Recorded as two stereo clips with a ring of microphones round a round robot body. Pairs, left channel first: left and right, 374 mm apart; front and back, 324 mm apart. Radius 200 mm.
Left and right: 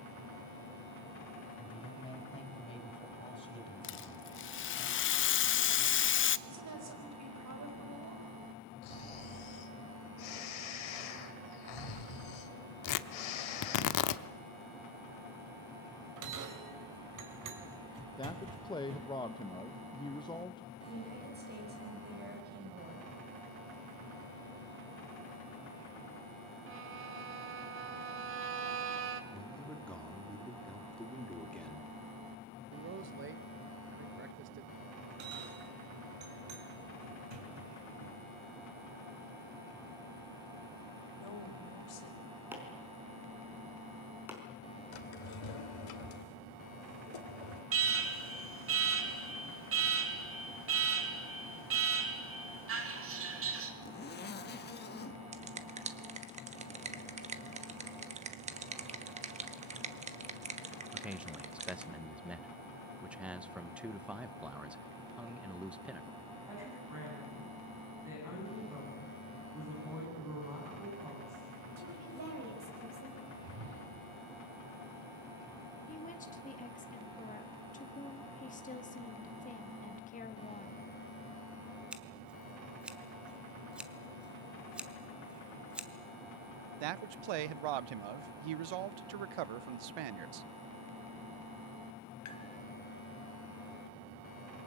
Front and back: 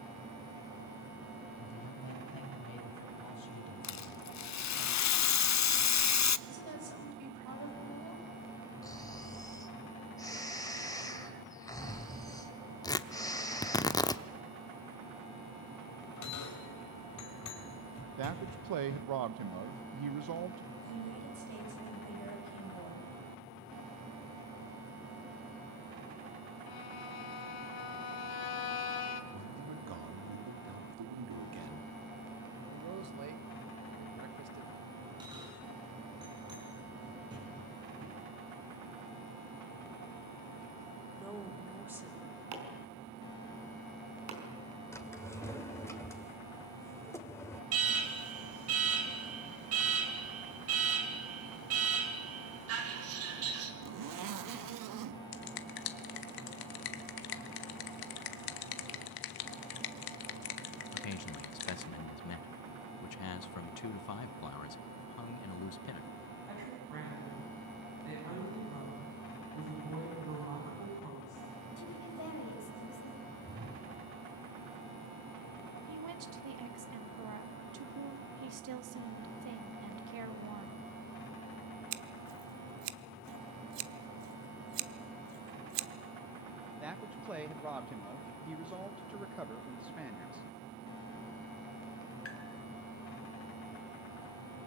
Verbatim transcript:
That which plague robbed him of, he resolved. The United States as a leader of King Lloyd. When they were gone, we looked out the window again. We rose late, we breakfasted. No mercy. Occasionally, a specimen is met, which has from two to five flowers hung in a loose pinnacle. He went to the ex-emperor, to whom he still seemed thin and careworn. That which play had robbed him of, he resolved to recover from the Spaniards.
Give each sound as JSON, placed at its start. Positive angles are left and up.
{"t": 1.6, "sound": "a man speaking", "azimuth_deg": 15, "distance_m": 5.0}
{"t": 3.8, "sound": "a rattle", "azimuth_deg": 35, "distance_m": 0.7}
{"t": 6.5, "sound": "a woman speaking", "azimuth_deg": -140, "distance_m": 5.0}
{"t": 8.8, "sound": "snoring", "azimuth_deg": 80, "distance_m": 2.5}
{"t": 12.8, "sound": "tearing paper", "azimuth_deg": 75, "distance_m": 0.7}
{"t": 16.2, "sound": "a bell", "azimuth_deg": -50, "distance_m": 3.0}
{"t": 18.2, "sound": "a man speaking", "azimuth_deg": 170, "distance_m": 0.9}
{"t": 20.8, "sound": "a woman speaking", "azimuth_deg": -155, "distance_m": 7.0}
{"t": 26.7, "sound": "a violin", "azimuth_deg": -30, "distance_m": 2.0}
{"t": 29.3, "sound": "a man speaking", "azimuth_deg": 175, "distance_m": 2.0}
{"t": 32.7, "sound": "a man speaking", "azimuth_deg": -145, "distance_m": 1.2}
{"t": 35.0, "sound": "a bell", "azimuth_deg": -100, "distance_m": 5.0}
{"t": 41.1, "sound": "a woman speaking", "azimuth_deg": 95, "distance_m": 4.0}
{"t": 42.5, "sound": "chopping", "azimuth_deg": -175, "distance_m": 4.5}
{"t": 44.9, "sound": "a drawer", "azimuth_deg": 80, "distance_m": 2.5}
{"t": 47.7, "sound": "an alarm", "azimuth_deg": -140, "distance_m": 2.5}
{"t": 53.8, "sound": "a zipper", "azimuth_deg": 155, "distance_m": 1.3}
{"t": 55.3, "sound": "a finger snap", "azimuth_deg": -15, "distance_m": 1.3}
{"t": 60.9, "sound": "a man speaking", "azimuth_deg": -5, "distance_m": 0.9}
{"t": 66.5, "sound": "a woman speaking", "azimuth_deg": -170, "distance_m": 9.0}
{"t": 71.8, "sound": "a woman speaking", "azimuth_deg": -40, "distance_m": 5.0}
{"t": 73.2, "sound": "a whoosh", "azimuth_deg": -105, "distance_m": 1.9}
{"t": 75.9, "sound": "a woman speaking", "azimuth_deg": 160, "distance_m": 2.0}
{"t": 81.9, "sound": "scissors", "azimuth_deg": -175, "distance_m": 0.9}
{"t": 86.8, "sound": "a man speaking", "azimuth_deg": -95, "distance_m": 0.5}
{"t": 92.2, "sound": "tapping", "azimuth_deg": 45, "distance_m": 2.5}